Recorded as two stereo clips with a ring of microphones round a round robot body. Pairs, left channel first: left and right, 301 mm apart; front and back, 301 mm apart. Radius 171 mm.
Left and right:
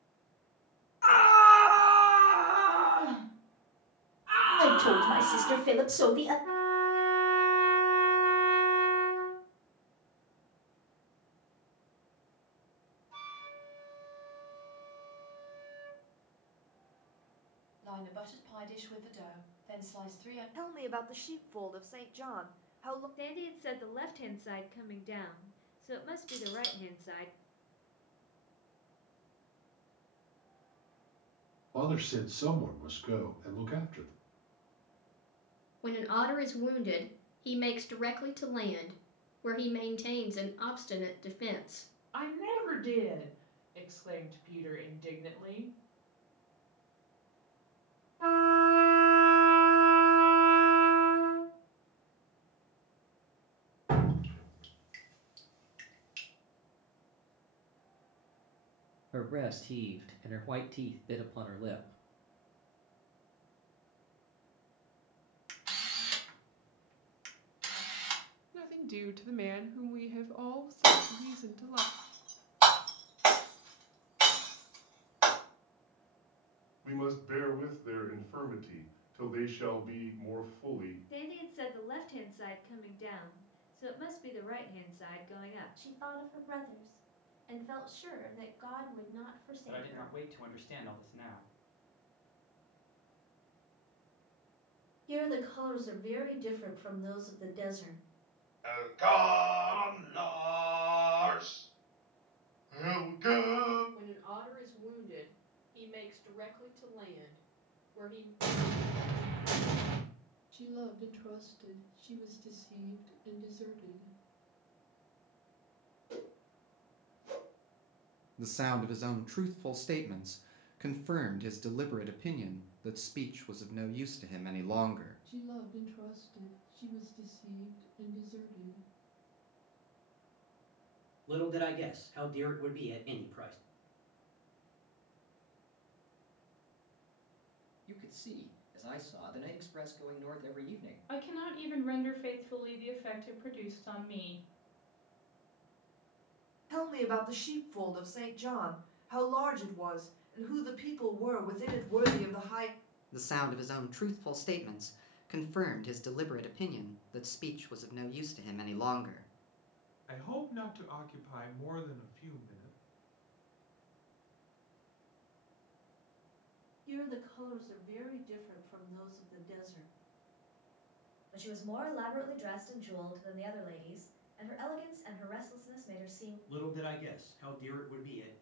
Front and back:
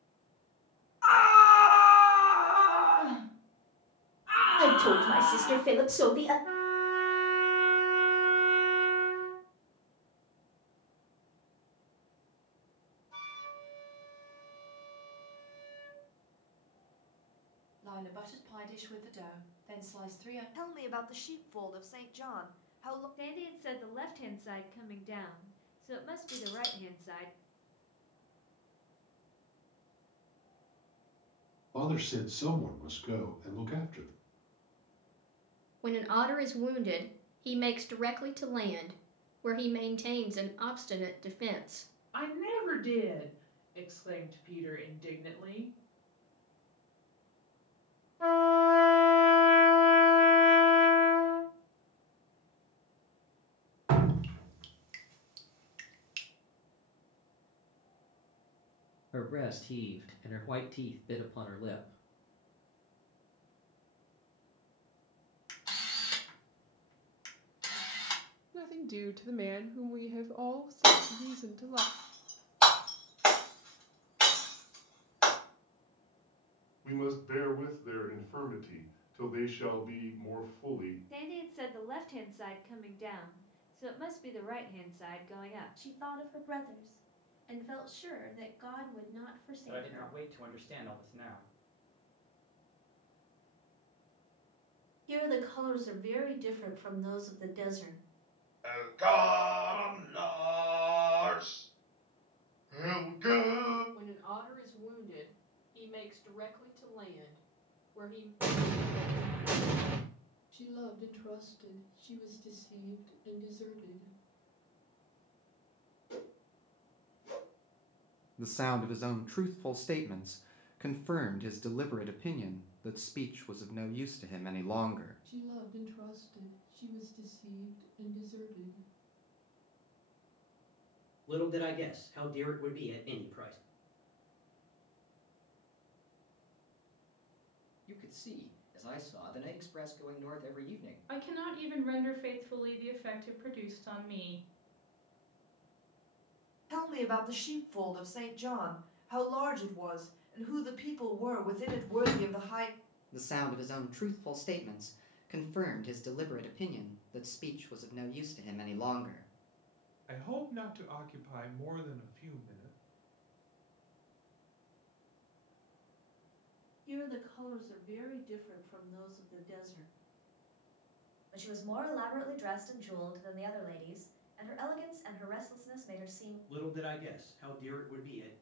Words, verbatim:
Ah! I told my sister Philip so the other... Line a buttered pie dish with the dough, then slice three onions. Tell me about the sheepfold of Saint John. How long... Sandy said the left-hand side coming down, so it must be the right-hand side. Father said someone must go and look after them. When an otter is wounded, he makes directly to land, where he maintains an obstinate defense. I never did, exclaimed Peter indignantly. Her breast heaved, and her white teeth bit upon her lip. Nothing due to the man whom we have all such reason to love. We must bear with their infirmity, till they shall be more fully... Sandy had said the left-hand side coming down, so it must be the right-hand side going up. She thought of her brothers, and felt sure that God would not forsake her. I did not wait to understand all this now. Here the colors are very different from those of the desert. Come, Lars! Helga! When an otter is wounded, he makes directly to land, where he... She loved and trusted. She was deceived and deserted. The sound of his own truthful statements confirmed his deliberate opinion that speech was of no use to him any longer. She loved and trusted. She was deceived and deserted. Little did I guess how dear it would be at any price. You could see, as I saw, the night express going north every evening. I cannot even render faithfully the effect it produced on me. Tell me about the sheepfold of Saint John, how large it was, and who the people were within it worthy of the high... The sound of his own truthful statements confirmed his deliberate opinion that speech was of no use to him any longer. I hope not to occupy more than a few minutes. Here the colors are very different from those of the desert. But she was more elaborately dressed and jeweled than the other ladies, and her elegance and her restlessness made her seem... Little did I guess how dear it would be at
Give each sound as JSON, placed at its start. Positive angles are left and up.
{"t": 1.0, "sound": "a scream", "azimuth_deg": 35, "distance_m": 0.5}
{"t": 4.6, "sound": "a woman speaking", "azimuth_deg": -90, "distance_m": 2.0}
{"t": 6.4, "sound": "a trumpet", "azimuth_deg": -115, "distance_m": 1.6}
{"t": 13.1, "sound": "a flute", "azimuth_deg": -75, "distance_m": 2.5}
{"t": 17.8, "sound": "a woman speaking", "azimuth_deg": -100, "distance_m": 2.5}
{"t": 20.6, "sound": "a woman speaking", "azimuth_deg": -5, "distance_m": 0.6}
{"t": 23.2, "sound": "a woman speaking", "azimuth_deg": 45, "distance_m": 0.6}
{"t": 26.3, "sound": "keys jangling", "azimuth_deg": -80, "distance_m": 1.0}
{"t": 31.7, "sound": "a man speaking", "azimuth_deg": -80, "distance_m": 2.5}
{"t": 35.8, "sound": "a woman speaking", "azimuth_deg": 135, "distance_m": 0.6}
{"t": 42.1, "sound": "a woman speaking", "azimuth_deg": -60, "distance_m": 2.5}
{"t": 48.2, "sound": "a trumpet", "azimuth_deg": -90, "distance_m": 1.8}
{"t": 53.9, "sound": "dripping", "azimuth_deg": -155, "distance_m": 0.6}
{"t": 59.1, "sound": "a man speaking", "azimuth_deg": -45, "distance_m": 0.6}
{"t": 65.5, "sound": "a camera shutter", "azimuth_deg": -75, "distance_m": 1.4}
{"t": 68.5, "sound": "a woman speaking", "azimuth_deg": -100, "distance_m": 0.6}
{"t": 70.8, "sound": "hammering", "azimuth_deg": -85, "distance_m": 3.0}
{"t": 76.8, "sound": "a man speaking", "azimuth_deg": -55, "distance_m": 3.0}
{"t": 81.1, "sound": "a woman speaking", "azimuth_deg": 90, "distance_m": 0.9}
{"t": 85.8, "sound": "a woman speaking", "azimuth_deg": -90, "distance_m": 3.0}
{"t": 89.7, "sound": "a man speaking", "azimuth_deg": 95, "distance_m": 0.8}
{"t": 95.1, "sound": "a woman speaking", "azimuth_deg": -165, "distance_m": 1.6}
{"t": 98.6, "sound": "singing", "azimuth_deg": -95, "distance_m": 2.5}
{"t": 103.9, "sound": "a woman speaking", "azimuth_deg": -75, "distance_m": 2.5}
{"t": 108.4, "sound": "an explosion", "azimuth_deg": -95, "distance_m": 1.1}
{"t": 110.5, "sound": "a woman speaking", "azimuth_deg": -50, "distance_m": 2.5}
{"t": 116.1, "sound": "a whoosh", "azimuth_deg": -55, "distance_m": 2.5}
{"t": 118.4, "sound": "a man speaking", "azimuth_deg": -80, "distance_m": 0.5}
{"t": 125.2, "sound": "a woman speaking", "azimuth_deg": -165, "distance_m": 1.2}
{"t": 131.3, "sound": "a man speaking", "azimuth_deg": -55, "distance_m": 3.0}
{"t": 137.9, "sound": "a man speaking", "azimuth_deg": -40, "distance_m": 1.8}
{"t": 141.1, "sound": "a woman speaking", "azimuth_deg": 150, "distance_m": 1.1}
{"t": 146.7, "sound": "a woman speaking", "azimuth_deg": -90, "distance_m": 2.5}
{"t": 151.7, "sound": "a drawer", "azimuth_deg": 75, "distance_m": 0.5}
{"t": 153.1, "sound": "a man speaking", "azimuth_deg": 60, "distance_m": 0.6}
{"t": 160.1, "sound": "a man speaking", "azimuth_deg": 125, "distance_m": 0.8}
{"t": 166.9, "sound": "a woman speaking", "azimuth_deg": -65, "distance_m": 2.5}
{"t": 171.3, "sound": "a woman speaking", "azimuth_deg": -160, "distance_m": 1.6}
{"t": 176.5, "sound": "a man speaking", "azimuth_deg": 60, "distance_m": 1.1}